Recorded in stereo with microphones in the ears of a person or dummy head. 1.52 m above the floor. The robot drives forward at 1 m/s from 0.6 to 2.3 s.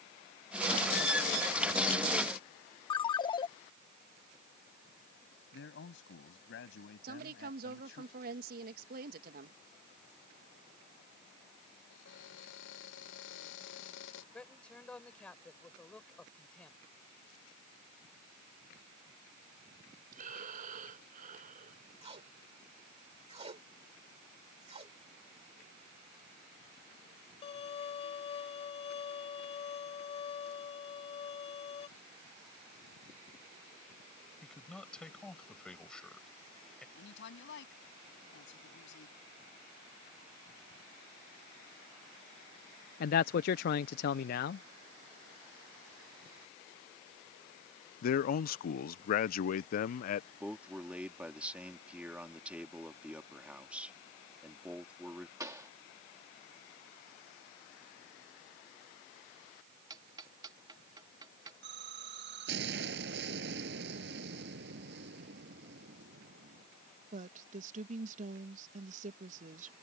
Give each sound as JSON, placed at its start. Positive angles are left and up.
{"t": 2.9, "sound": "a ringtone", "side_deg": 30}
{"t": 5.5, "sound": "a man speaking", "side_deg": 75}
{"t": 7.0, "sound": "a woman speaking", "side_deg": -60}
{"t": 11.9, "sound": "a cupboard door", "side_deg": 75}
{"t": 14.3, "sound": "a man speaking", "side_deg": 10}
{"t": 20.1, "sound": "breathing", "side_deg": -55}
{"t": 22.0, "sound": "tape being pulled", "side_deg": -30}
{"t": 27.4, "sound": "a violin", "side_deg": 35}
{"t": 34.4, "sound": "a man speaking", "side_deg": 10}
{"t": 37.0, "sound": "a woman speaking", "side_deg": 75}
{"t": 43.0, "sound": "a man speaking", "side_deg": 60}
{"t": 48.0, "sound": "a man speaking", "side_deg": 50}
{"t": 50.4, "sound": "a man speaking", "side_deg": -10}
{"t": 55.4, "sound": "a pop", "side_deg": -15}
{"t": 59.9, "sound": "ticking", "side_deg": -25}
{"t": 61.6, "sound": "an explosion", "side_deg": -75}
{"t": 67.1, "sound": "a woman speaking", "side_deg": -50}